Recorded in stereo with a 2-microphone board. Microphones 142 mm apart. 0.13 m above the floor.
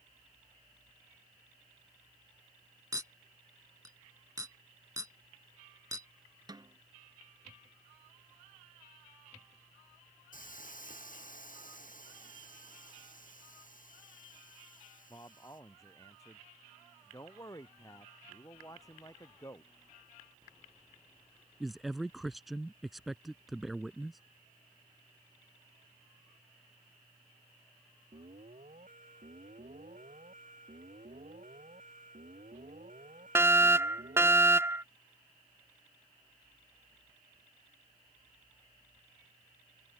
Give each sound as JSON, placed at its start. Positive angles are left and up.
{"t": 2.9, "sound": "a clink", "side_deg": -25}
{"t": 6.5, "sound": "a snare drum", "side_deg": -30}
{"t": 10.3, "sound": "a hiss", "side_deg": 70}
{"t": 15.1, "sound": "a man speaking", "side_deg": 25}
{"t": 21.6, "sound": "a man speaking", "side_deg": 0}
{"t": 28.1, "sound": "an alarm", "side_deg": -65}
{"t": 33.4, "sound": "a fire alarm", "side_deg": -15}